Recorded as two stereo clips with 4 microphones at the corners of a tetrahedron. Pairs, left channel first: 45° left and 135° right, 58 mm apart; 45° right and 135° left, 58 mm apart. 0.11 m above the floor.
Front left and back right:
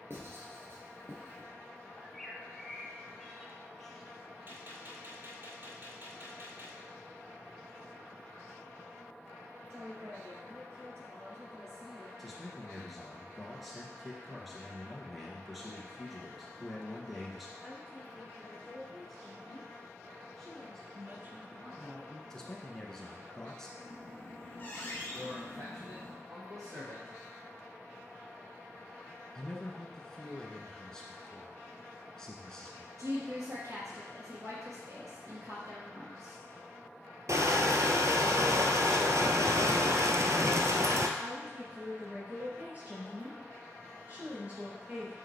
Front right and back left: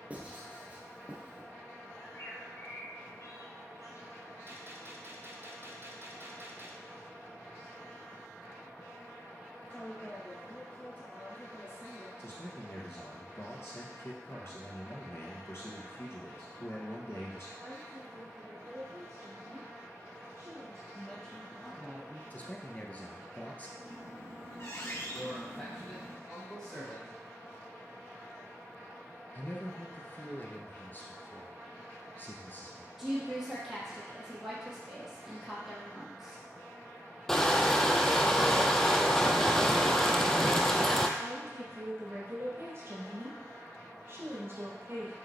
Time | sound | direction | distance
0.1 | writing | 165° right | 2 m
1.9 | a bird | 45° right | 1.5 m
4.5 | a gunshot | straight behind | 1.4 m
9.7 | a woman speaking | 110° right | 2.5 m
12.2 | a man speaking | 45° right | 2.5 m
17.6 | a woman speaking | 125° left | 2.0 m
20.9 | a woman speaking | 115° right | 1.6 m
22.3 | a man speaking | 25° right | 1.2 m
23.8 | a squeak | 10° right | 2 m
25.1 | a man speaking | 125° right | 3 m
29.4 | a man speaking | 25° right | 1.4 m
33.0 | a woman speaking | 140° right | 3.5 m
37.3 | crushing | 125° right | 0.8 m
41.2 | a woman speaking | 170° left | 2.5 m